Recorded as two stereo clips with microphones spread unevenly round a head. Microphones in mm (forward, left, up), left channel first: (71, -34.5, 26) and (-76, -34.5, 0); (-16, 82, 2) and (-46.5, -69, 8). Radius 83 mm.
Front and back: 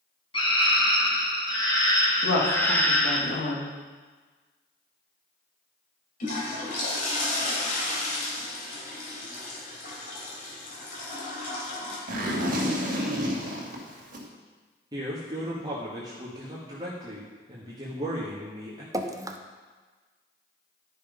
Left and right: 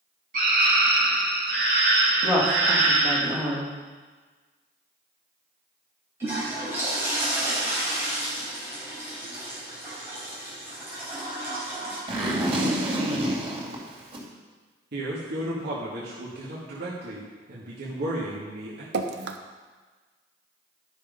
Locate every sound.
0.3 s a scream: 60° right, 3 m; by 3.2 s 90° right, 1.3 m
2.2 s a woman speaking: 15° right, 1.9 m
6.2 s a toilet flushing: 25° right, 3 m
12.1 s a zipper: 150° right, 2.5 m
14.9 s a man speaking: 115° right, 1.8 m
18.9 s dripping: 115° right, 0.8 m